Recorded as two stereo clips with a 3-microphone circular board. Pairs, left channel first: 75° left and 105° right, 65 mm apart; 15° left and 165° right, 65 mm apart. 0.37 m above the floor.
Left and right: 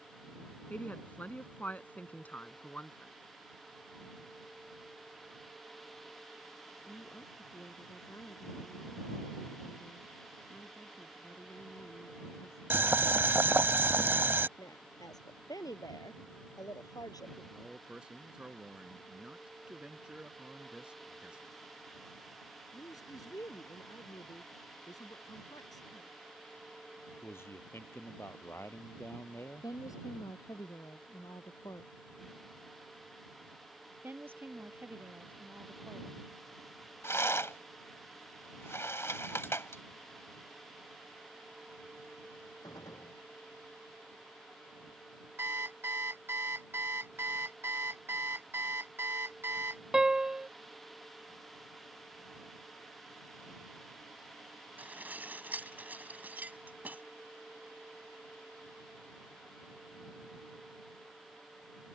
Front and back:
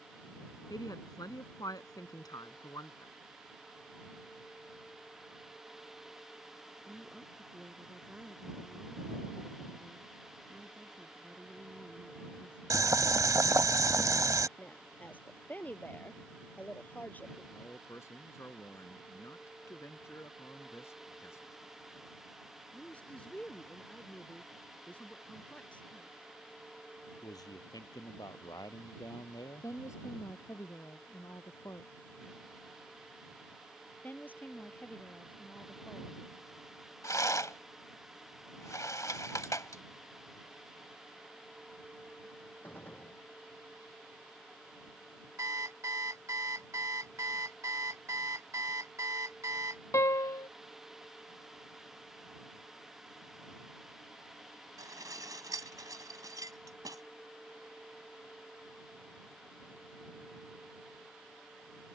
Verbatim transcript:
Katie had plenty of quiet thinking time, for one thing. You articulated it well, but I'm not a judgment writer. No judgments about a young man making mistakes. Now, as for Benny Bear, a little hardship. All persons are warned not to venture upon this test. Yours is really an admirable, though somewhat complex character. Was you thinking about riding down there? Ben was King Mark Heavyweight in all the quotes. Ben was King Mark Heavyweight in all the quotes.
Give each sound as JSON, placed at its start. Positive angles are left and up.
{"t": 0.7, "sound": "a woman speaking", "azimuth_deg": 10}
{"t": 6.8, "sound": "a woman speaking", "azimuth_deg": 120}
{"t": 12.7, "sound": "boiling", "azimuth_deg": -155}
{"t": 14.6, "sound": "a woman speaking", "azimuth_deg": 75}
{"t": 17.5, "sound": "a man speaking", "azimuth_deg": -30}
{"t": 22.7, "sound": "a man speaking", "azimuth_deg": 85}
{"t": 27.2, "sound": "a man speaking", "azimuth_deg": 25}
{"t": 29.6, "sound": "a woman speaking", "azimuth_deg": 55}
{"t": 34.0, "sound": "a woman speaking", "azimuth_deg": -50}
{"t": 37.0, "sound": "a rattle", "azimuth_deg": 35}
{"t": 42.6, "sound": "a gunshot", "azimuth_deg": 70}
{"t": 45.4, "sound": "an alarm clock", "azimuth_deg": -145}
{"t": 49.9, "sound": "a piano", "azimuth_deg": -25}
{"t": 54.8, "sound": "dishes clattering", "azimuth_deg": -165}